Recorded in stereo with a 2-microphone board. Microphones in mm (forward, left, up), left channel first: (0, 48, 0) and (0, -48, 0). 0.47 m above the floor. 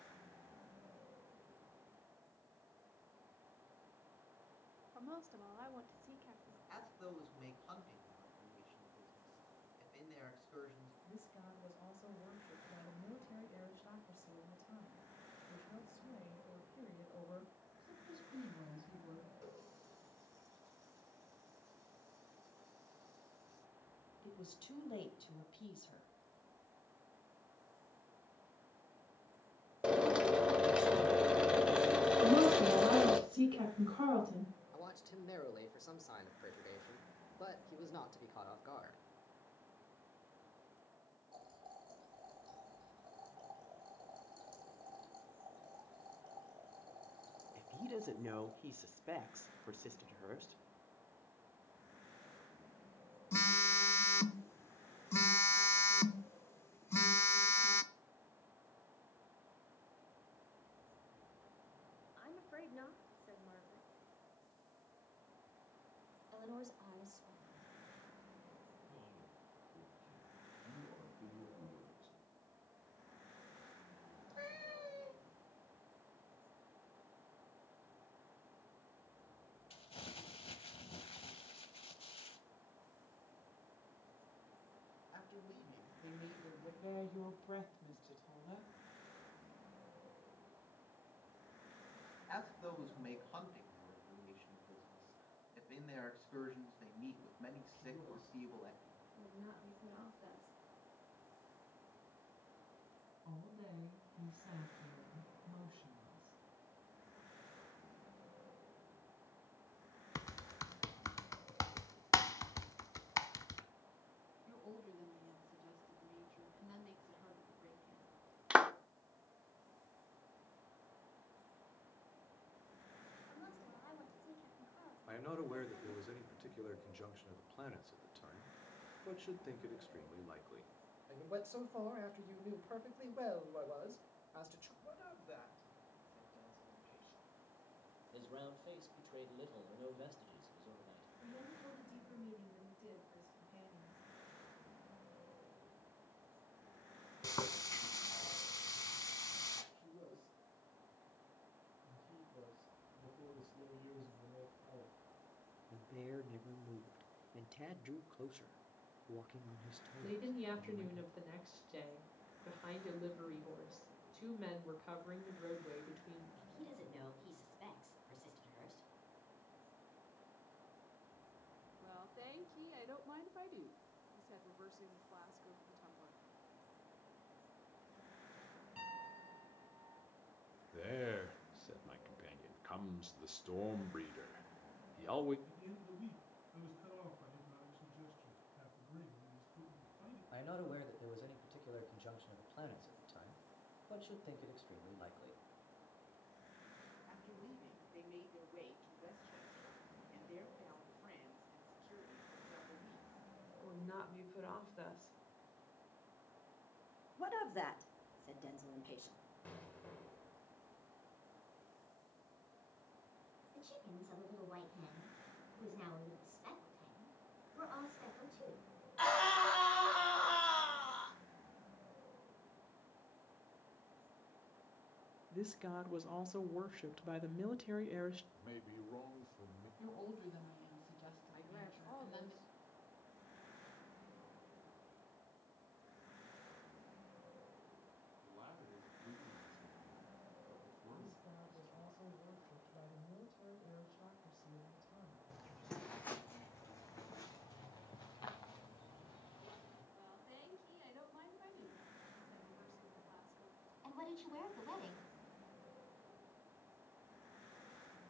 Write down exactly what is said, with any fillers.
But most of all, I want to see Cassie. Ask those who make hunting a recreational business. If in their excursions, This god was also worshipped by the military aristocracy of the time, which held sway for a period over such a speed run as he would. It was too late to appease her. Most of all, I want to see Captain Carlton. I watched him narrowly for some sign of perturbation, but he was not to be caught off guard. If he doesn't know, he suspects, persisted Hurst. I'm afraid not, said Margaret. Eleanor's eyes sparkled. Father, you are bitter words. After leaving, they made their way. Bear your breath, Mister Turner. Ask those who make hunting a recreational business. If in their excursions they meet with many sick or feeble enemies, it would not be put off thus. All day he sat there, motionless. You're older than I am, suggested the Major, and that makes it harder to break in. But most of all, I want to see Captain Carlton. I am not aware that there was any particular conjunction of the planets at the time, but should think it extremely likely. And you went so far after you knew perfectly well who I was, as to tr- What of that? Said Denzil impatiently. His round face betrayed little or no vestiges of his overnight. For he only held a deeper meaning than he did for his companions. She was. And he was. Before the slow years of the North Tower. The bear never moved, and Tad drew closer, walking on his toes. Late in the afternoon of the next day, behind a livery horse, two men were covering the roadway between... If he doesn't know, he suspects, persisted Hurst. Well, thank ye, I don't mind if I do, he said, reversing the flask over the tumbler. There, said my companion, comes the storm breeder. He always... At the end of the week, I was cut off by Ignitor's suggestion. Half agreeing he was put into fighting. I am not aware that there was any particular conjunction of the planets at the time, but should think it extremely likely. After leaving, they made their way to Westchester, and there found friends and security for several weeks. It would not be put off thus. What of that? Said Denzil impatiently. The chickens of a little white hen, who is now a little speckled hen, were all speckled too. This god was also worshipped by the military aristocracy. May be wrong for me. You're older than I am, suggested the Major, and then... Latter is pleasing to me, but before... This god was also worshipped by the military aristocracy of the time. Well, thank ye, I don't mind if I do, he said, reversing the flask over the... And what did you wear at the wedding?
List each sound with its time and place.
5.0 s a woman speaking: 30° right (ahead or behind), 0.9 m; by 6.6 s 20° right (ahead or behind), 1.3 m
6.7 s a man speaking: centre (ahead or behind), 4 m
11.0 s a woman speaking: 25° left (ahead or behind), 2.5 m
17.8 s a woman speaking: 65° right (ahead or behind), 4 m
19.4 s a running tap: 35° right (ahead or behind), 4 m
24.2 s a woman speaking: 65° left (ahead or behind), 2 m
29.8 s a drill: 10° right (ahead or behind), 1.2 m
32.2 s a woman speaking: 65° right (ahead or behind), 4 m
34.7 s a man speaking: 40° left (ahead or behind), 1.1 m
41.3 s boiling: 60° right (ahead or behind), 3 m
47.5 s a woman speaking: 25° right (ahead or behind), 0.9 m
53.3 s a phone buzzing: 25° left (ahead or behind), 0.6 m
62.2 s a woman speaking: 15° left (ahead or behind), 1.0 m
66.3 s a woman speaking: 40° right (ahead or behind), 1.9 m
68.9 s a man speaking: 15° right (ahead or behind), 5.5 m
74.0 s a cat meowing: 50° right (ahead or behind), 5 m
79.7 s crumpling: 85° left, 1.0 m
85.1 s a woman speaking: 55° left (ahead or behind), 2.5 m
86.8 s a woman speaking: 75° left (ahead or behind), 2.5 m
92.3 s a man speaking: 15° left (ahead or behind), 3 m
97.7 s a man speaking: 75° left (ahead or behind), 3.5 m
99.1 s a woman speaking: 40° right (ahead or behind), 4.5 m
103.2 s a woman speaking: 65° right (ahead or behind), 4.5 m
110.2 s typing on a keyboard: 35° left (ahead or behind), 0.5 m
114.5 s a woman speaking: 10° right (ahead or behind), 4.5 m
118.5 s a clap: 15° right (ahead or behind), 0.5 m
123.3 s a woman speaking: 30° left (ahead or behind), 2.5 m
125.1 s a man speaking: 5° left (ahead or behind), 1.3 m
131.1 s a man speaking: 25° right (ahead or behind), 1.9 m
134.8 s a woman speaking: 20° left (ahead or behind), 2.5 m
138.1 s a man speaking: 60° right (ahead or behind), 1.9 m
141.2 s a woman speaking: 20° right (ahead or behind), 6 m
147.2 s frying: 40° left (ahead or behind), 1.3 m
149.7 s a man speaking: 60° right (ahead or behind), 5 m
155.7 s a man speaking: 10° right (ahead or behind), 0.9 m
160.0 s a woman speaking: 10° right (ahead or behind), 1.9 m
166.4 s a woman speaking: centre (ahead or behind), 4 m
171.8 s a woman speaking: 35° right (ahead or behind), 0.8 m
178.8 s a piano: 10° right (ahead or behind), 5 m
180.7 s a man speaking: 10° right (ahead or behind), 0.7 m
185.5 s a man speaking: 20° right (ahead or behind), 6.5 m
190.3 s a man speaking: 65° left (ahead or behind), 2 m
197.1 s a woman speaking: 15° right (ahead or behind), 4.5 m
203.6 s a woman speaking: 10° left (ahead or behind), 2 m
207.2 s a woman speaking: 20° left (ahead or behind), 1.2 m
209.4 s an explosion: 15° left (ahead or behind), 1.1 m
213.5 s a woman speaking: 15° right (ahead or behind), 5.5 m
219.0 s a scream: 10° left (ahead or behind), 3 m
225.3 s a woman speaking: 10° right (ahead or behind), 0.7 m
228.3 s a man speaking: 45° left (ahead or behind), 1.2 m
229.8 s a woman speaking: 70° left (ahead or behind), 3 m
231.3 s a man speaking: 45° left (ahead or behind), 1.1 m
238.2 s a man speaking: 60° right (ahead or behind), 3.5 m
240.9 s a woman speaking: 50° left (ahead or behind), 2.5 m
245.3 s footsteps: 5° right (ahead or behind), 1.1 m; by 249.8 s 60° left (ahead or behind), 3 m
249.9 s a woman speaking: 30° right (ahead or behind), 3 m
253.8 s a woman speaking: 10° left (ahead or behind), 4 m